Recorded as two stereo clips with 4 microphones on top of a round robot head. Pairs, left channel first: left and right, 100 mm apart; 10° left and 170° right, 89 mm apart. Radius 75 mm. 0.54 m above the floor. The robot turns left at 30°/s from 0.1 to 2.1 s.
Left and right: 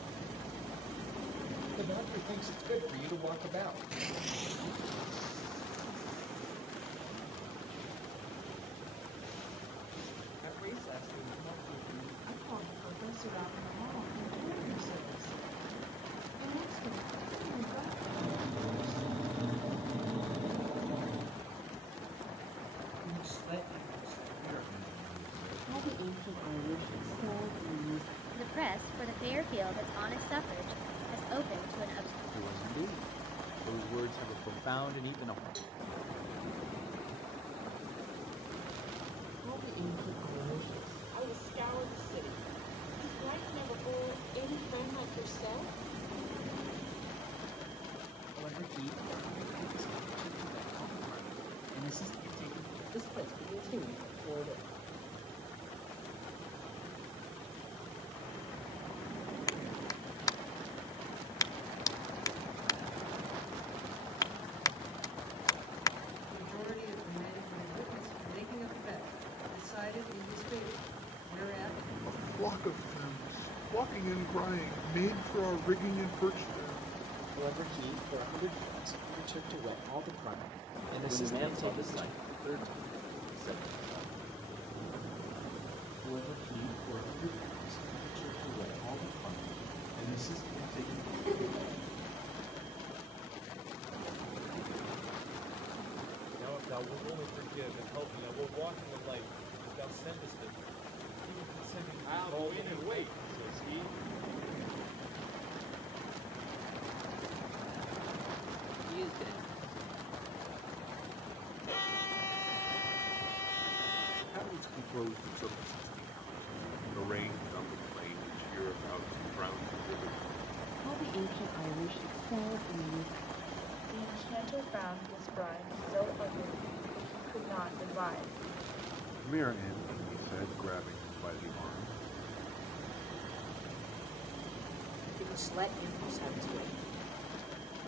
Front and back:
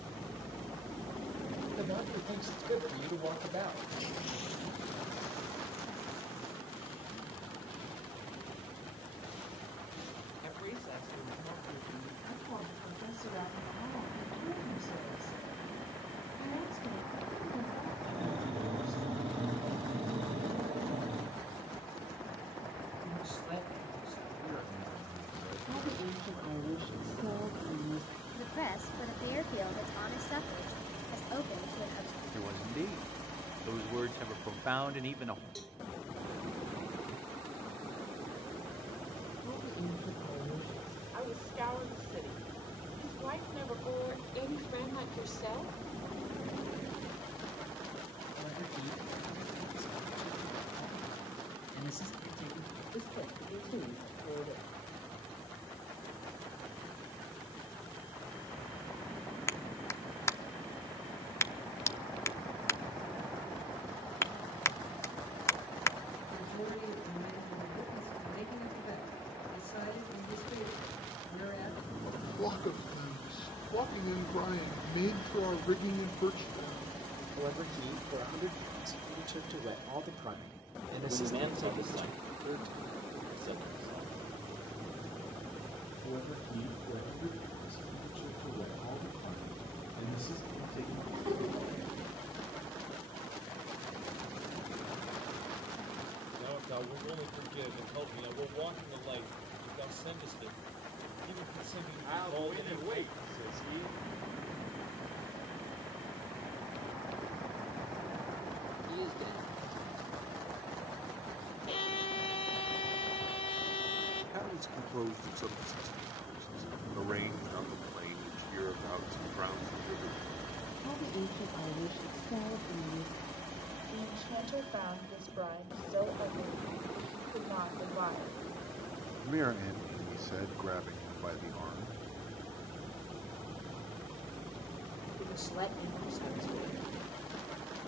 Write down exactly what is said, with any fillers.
The doctor thinks it's good for you to walk about. At recess, we will talk to you. I called the professor out in the hall and told him so. I asked him if I could go back. All the ancient Irish still breathe. The press for the fair field of honest suffrage has opened to an obstacle. There was indeed. Those words have a profound and even a all the ancient Irish. I will scour the city. His wife never bore any friend like yourself. Let her keep his handkerchief to bed all the time, and Missus Jenkins was perfectly too for it. The majority of the men who had witnessed the making of the bet decided in his favor, whereat a flock of them, squawking and crying, made for our rigging and perched there. However, he, for a hundred pounds, undertook to wet all the priming, and when the man saw the sight for the third time, he said to himself, however, he, for a hundred pounds, undertook to wet all the priming, and assist in taking Now if thou wilt only forgive and help me, I will walk in the light, as thou sendest it, even consenting to be I'll called... I'll go in and wait, says he. He is dead, said the king. The battle is composed of some sixty houses, arranged on the plain which hereabouts crowns the riverbed. How the ancient Irish excelled in music. The enchanter found his bride so ugly that he could not abide. Come here, Aunt Amy said, grabbing him by the arm. We must let Ambrose have his way.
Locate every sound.
1.8 s a man speaking: 115° right, 4.5 m; by 3.8 s 125° right, 4.5 m
3.9 s footsteps: 20° right, 0.5 m; by 10.3 s 10° left, 6 m
10.4 s a woman speaking: 40° left, 3.5 m
12.3 s a woman speaking: 45° right, 5 m
18.0 s breathing: 140° right, 4.5 m
23.0 s a man speaking: 75° right, 8 m
24.4 s a man speaking: 80° right, 6 m
25.7 s a woman speaking: 135° right, 1.7 m
28.4 s a woman speaking: 25° right, 0.8 m
32.3 s a man speaking: 125° left, 1.0 m
35.5 s a cowbell: 75° right, 1.4 m
39.4 s a woman speaking: 45° right, 1.8 m
41.1 s a woman speaking: 90° right, 3 m
43.9 s a woman speaking: 50° left, 3 m
48.4 s a man speaking: 10° left, 5.5 m
52.8 s a man speaking: 5° right, 1.9 m
59.5 s a clap: 55° left, 0.8 m
66.3 s a woman speaking: 10° right, 4 m
72.1 s a man speaking: 30° left, 1.6 m
77.4 s a man speaking: 130° right, 1.3 m
81.0 s a man speaking: 145° right, 3 m
86.0 s a man speaking: 5° left, 4 m
91.1 s laughter: 110° right, 5.5 m
96.4 s a man speaking: 160° right, 1.9 m
102.0 s a man speaking: 125° right, 2 m
108.9 s a man speaking: 170° right, 1.9 m
111.7 s a violin: 25° left, 1.4 m
114.3 s a man speaking: 150° left, 1.3 m
120.8 s a woman speaking: 20° left, 1.2 m
123.9 s a woman speaking: straight behind, 2.5 m
129.2 s a man speaking: 155° left, 0.9 m
135.2 s a man speaking: 35° right, 1.7 m